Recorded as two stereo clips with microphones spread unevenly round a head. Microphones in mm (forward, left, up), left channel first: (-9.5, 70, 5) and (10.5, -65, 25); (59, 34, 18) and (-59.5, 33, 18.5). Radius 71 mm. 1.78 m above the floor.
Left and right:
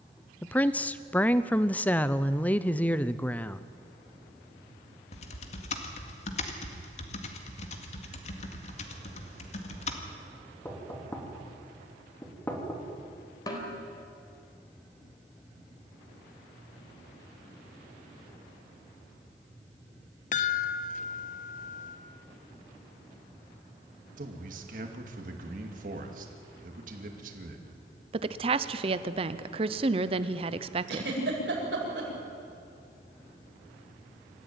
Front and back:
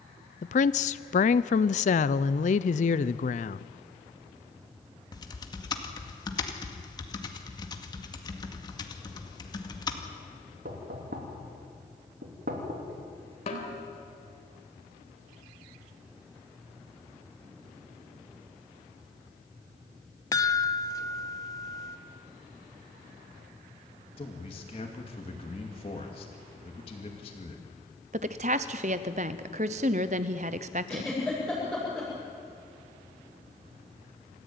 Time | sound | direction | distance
0.4 | a woman speaking | 15° left | 0.6 m
5.1 | typing on a keyboard | 55° left | 2.0 m
10.7 | knocking | 175° left | 3 m
13.5 | a snare drum | 30° left | 3.5 m
20.3 | a chime | 60° left | 0.8 m
24.2 | a man speaking | 55° right | 2.5 m
28.1 | a woman speaking | 135° right | 0.9 m
30.9 | a giggle | 85° right | 7.5 m